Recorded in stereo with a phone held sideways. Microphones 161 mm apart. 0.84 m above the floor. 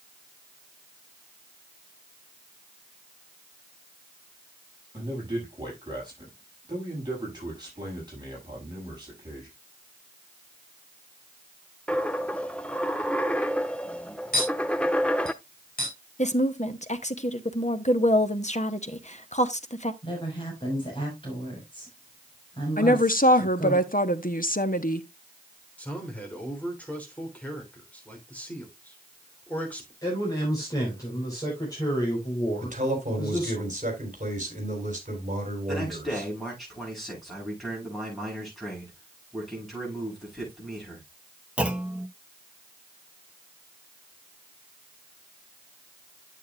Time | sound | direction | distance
4.9 | a man speaking | 25° right (ahead or behind) | 6.5 m
11.9 | a dropped coin | 5° left (ahead or behind) | 0.5 m
14.3 | a clink | 65° left (ahead or behind) | 4.5 m
16.2 | a woman speaking | 45° left (ahead or behind) | 0.9 m
20.0 | a woman speaking | 30° left (ahead or behind) | 5.5 m
22.8 | a woman speaking | 60° left (ahead or behind) | 0.9 m
25.8 | a man speaking | 10° left (ahead or behind) | 3.5 m
30.0 | a man speaking | 25° left (ahead or behind) | 4.5 m
32.6 | a man speaking | 50° right (ahead or behind) | 4 m
35.7 | a man speaking | centre (ahead or behind) | 9 m
41.6 | a clunk | 10° right (ahead or behind) | 1.1 m